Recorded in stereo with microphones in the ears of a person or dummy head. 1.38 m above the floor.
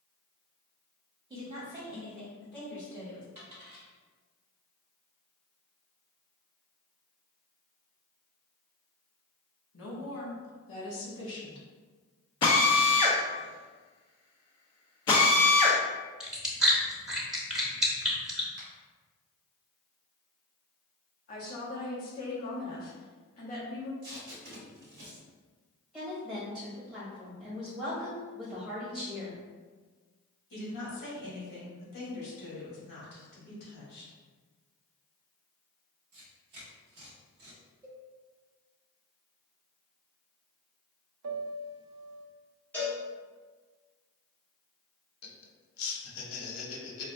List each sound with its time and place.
1.3 s a woman speaking: 25° right (ahead or behind), 1.2 m; by 3.2 s 20° left (ahead or behind), 1.9 m
3.4 s a dropped coin: 10° right (ahead or behind), 1.6 m
9.7 s a woman speaking: 70° left (ahead or behind), 1.4 m
12.4 s a drill: 25° left (ahead or behind), 0.5 m
16.2 s chewing: 5° right (ahead or behind), 0.8 m
18.6 s a finger snap: 60° left (ahead or behind), 2.0 m
21.3 s a woman speaking: 40° left (ahead or behind), 1.0 m
24.0 s tape being pulled: 55° right (ahead or behind), 1.0 m
25.9 s a woman speaking: 5° right (ahead or behind), 1.5 m
30.5 s a woman speaking: 55° left (ahead or behind), 1.8 m
36.1 s tearing paper: 50° right (ahead or behind), 0.9 m
37.8 s a cowbell: 20° right (ahead or behind), 1.2 m
41.2 s a piano: 70° right (ahead or behind), 0.5 m
42.7 s a cowbell: 10° left (ahead or behind), 1.6 m
45.2 s laughter: 85° left, 1.0 m